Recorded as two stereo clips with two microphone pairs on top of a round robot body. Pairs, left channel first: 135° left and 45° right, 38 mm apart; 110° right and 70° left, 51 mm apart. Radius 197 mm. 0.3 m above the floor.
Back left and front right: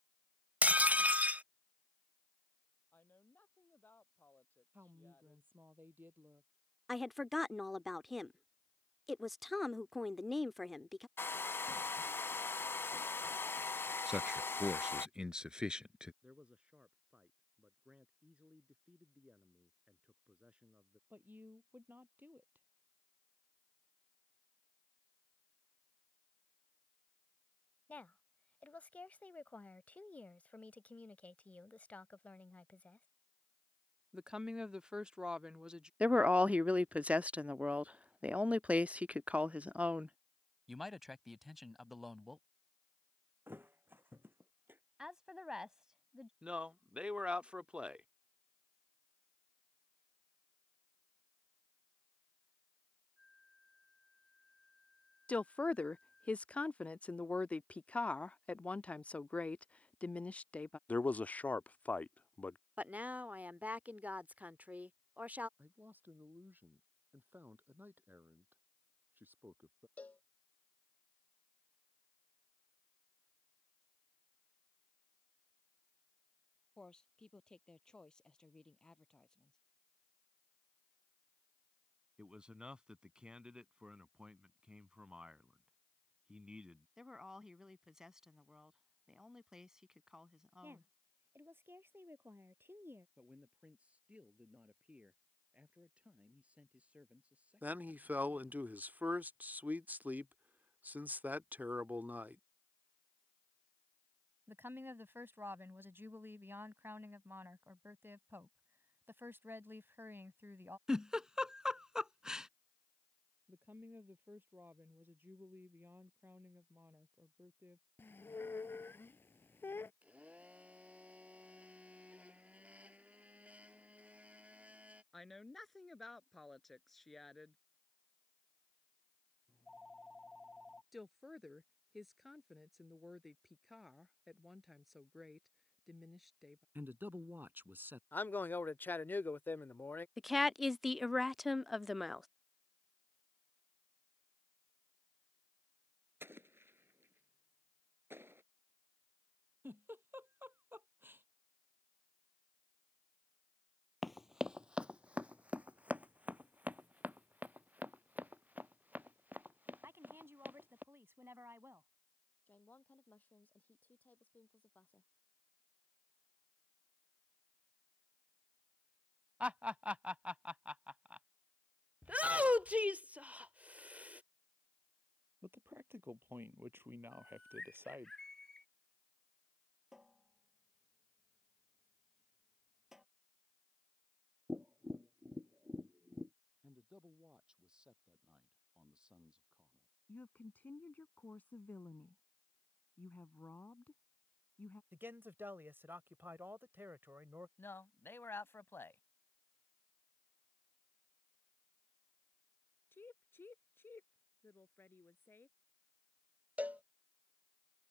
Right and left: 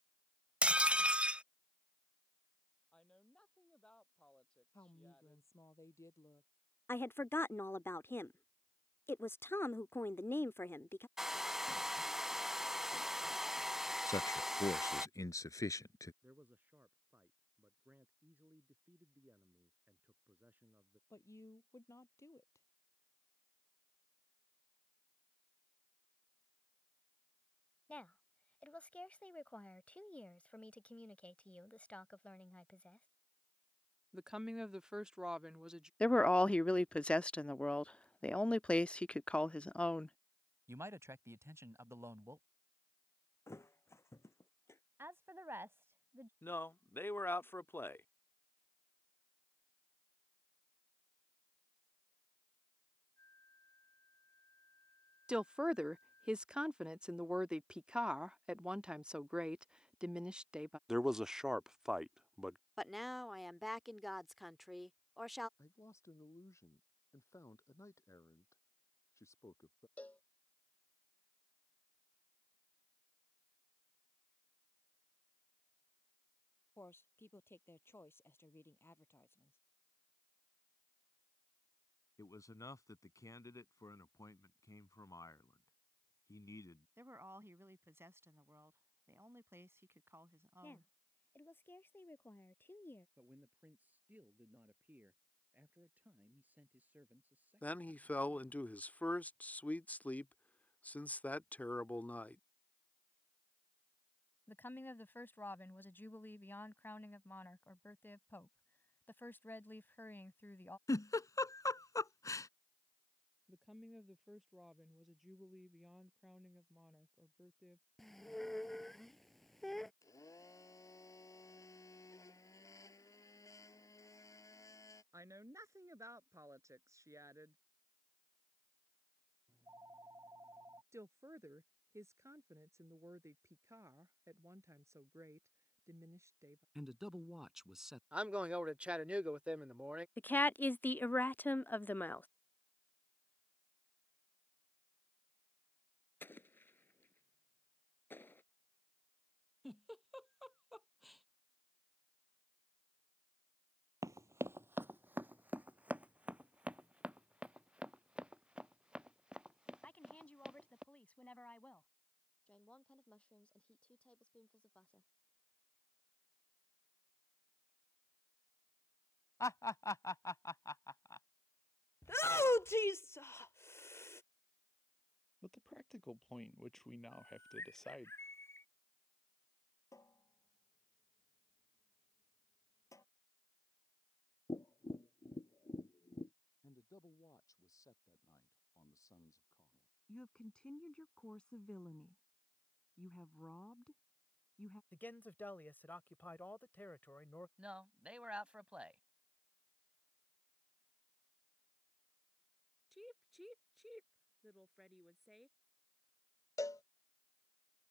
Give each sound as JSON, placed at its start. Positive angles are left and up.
{"t": 0.6, "sound": "dishes clattering", "azimuth_deg": 5}
{"t": 2.9, "sound": "a woman speaking", "azimuth_deg": 180}
{"t": 4.7, "sound": "a woman speaking", "azimuth_deg": -80}
{"t": 6.9, "sound": "a woman speaking", "azimuth_deg": -130}
{"t": 11.2, "sound": "a hair dryer", "azimuth_deg": 155}
{"t": 14.1, "sound": "a man speaking", "azimuth_deg": -115}
{"t": 16.2, "sound": "a man speaking", "azimuth_deg": 15}
{"t": 21.1, "sound": "a woman speaking", "azimuth_deg": -85}
{"t": 27.9, "sound": "a woman speaking", "azimuth_deg": -175}
{"t": 34.1, "sound": "a woman speaking", "azimuth_deg": 10}
{"t": 36.0, "sound": "a woman speaking", "azimuth_deg": -50}
{"t": 40.7, "sound": "a man speaking", "azimuth_deg": 40}
{"t": 43.5, "sound": "a thud", "azimuth_deg": -75}
{"t": 45.0, "sound": "a woman speaking", "azimuth_deg": 30}
{"t": 46.4, "sound": "a man speaking", "azimuth_deg": -90}
{"t": 53.2, "sound": "a flute", "azimuth_deg": -140}
{"t": 55.3, "sound": "a woman speaking", "azimuth_deg": 125}
{"t": 60.9, "sound": "a man speaking", "azimuth_deg": 140}
{"t": 62.8, "sound": "a woman speaking", "azimuth_deg": -15}
{"t": 65.6, "sound": "a man speaking", "azimuth_deg": -80}
{"t": 70.0, "sound": "a cowbell", "azimuth_deg": -170}
{"t": 76.8, "sound": "a woman speaking", "azimuth_deg": -150}
{"t": 82.2, "sound": "a man speaking", "azimuth_deg": -110}
{"t": 87.0, "sound": "a woman speaking", "azimuth_deg": 30}
{"t": 90.6, "sound": "a woman speaking", "azimuth_deg": -60}
{"t": 93.2, "sound": "a man speaking", "azimuth_deg": 10}
{"t": 97.6, "sound": "a man speaking", "azimuth_deg": -55}
{"t": 104.5, "sound": "a woman speaking", "azimuth_deg": -60}
{"t": 110.9, "sound": "a giggle", "azimuth_deg": -115}
{"t": 113.5, "sound": "a woman speaking", "azimuth_deg": -15}
{"t": 118.0, "sound": "a squeak", "azimuth_deg": 165}
{"t": 120.0, "sound": "a blender", "azimuth_deg": -100}
{"t": 125.1, "sound": "a woman speaking", "azimuth_deg": 50}
{"t": 129.5, "sound": "a phone ringing", "azimuth_deg": 55}
{"t": 130.9, "sound": "a woman speaking", "azimuth_deg": 45}
{"t": 136.8, "sound": "a man speaking", "azimuth_deg": -10}
{"t": 138.1, "sound": "a man speaking", "azimuth_deg": 130}
{"t": 140.2, "sound": "a woman speaking", "azimuth_deg": -125}
{"t": 146.2, "sound": "an explosion", "azimuth_deg": -60}
{"t": 149.6, "sound": "a giggle", "azimuth_deg": -20}
{"t": 154.0, "sound": "running footsteps", "azimuth_deg": 50}
{"t": 159.8, "sound": "a woman speaking", "azimuth_deg": -45}
{"t": 162.5, "sound": "a woman speaking", "azimuth_deg": -175}
{"t": 169.4, "sound": "laughter", "azimuth_deg": -100}
{"t": 172.0, "sound": "a shout", "azimuth_deg": -85}
{"t": 175.4, "sound": "a man speaking", "azimuth_deg": -25}
{"t": 177.1, "sound": "a bird", "azimuth_deg": -145}
{"t": 179.9, "sound": "a cupboard door", "azimuth_deg": -120}
{"t": 184.5, "sound": "tapping", "azimuth_deg": -95}
{"t": 186.6, "sound": "a man speaking", "azimuth_deg": -110}
{"t": 190.1, "sound": "a woman speaking", "azimuth_deg": 180}
{"t": 194.9, "sound": "a man speaking", "azimuth_deg": -55}
{"t": 197.6, "sound": "a man speaking", "azimuth_deg": 140}
{"t": 202.9, "sound": "a woman speaking", "azimuth_deg": 160}
{"t": 206.6, "sound": "a cowbell", "azimuth_deg": -95}